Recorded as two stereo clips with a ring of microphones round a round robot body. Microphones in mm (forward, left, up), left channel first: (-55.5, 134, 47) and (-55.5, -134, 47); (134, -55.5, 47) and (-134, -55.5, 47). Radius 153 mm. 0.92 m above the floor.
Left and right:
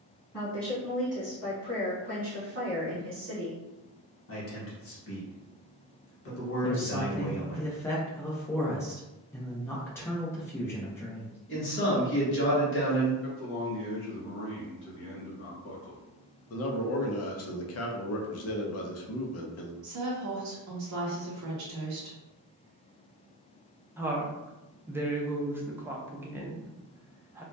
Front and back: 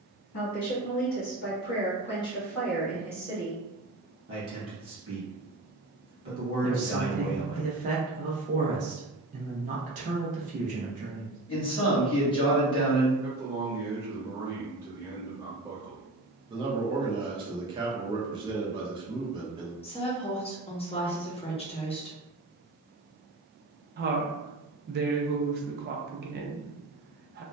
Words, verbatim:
How Bishop Mellitus by prayer quenched a fire in his city. I attempted to speak, but the words There's died away on of the effect of a forest in the nocturnal diffusion of dreams. In some, he had jotted down an kept along the edge of the moraine to the end of Mount Buckley. The number organized and the capital represented by this movement in serve hot on slices of French toast. Hark, there goes the clock again.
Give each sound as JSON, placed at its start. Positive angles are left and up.
{"t": 0.3, "sound": "a woman speaking", "azimuth_deg": 10, "distance_m": 1.3}
{"t": 4.3, "sound": "a man speaking", "azimuth_deg": 110, "distance_m": 1.2}
{"t": 6.6, "sound": "a man speaking", "azimuth_deg": 160, "distance_m": 0.6}
{"t": 11.5, "sound": "a man speaking", "azimuth_deg": 65, "distance_m": 1.2}
{"t": 13.2, "sound": "a man speaking", "azimuth_deg": 100, "distance_m": 1.3}
{"t": 16.5, "sound": "a man speaking", "azimuth_deg": 110, "distance_m": 0.6}
{"t": 19.8, "sound": "a woman speaking", "azimuth_deg": -70, "distance_m": 0.6}
{"t": 24.0, "sound": "a woman speaking", "azimuth_deg": -165, "distance_m": 0.6}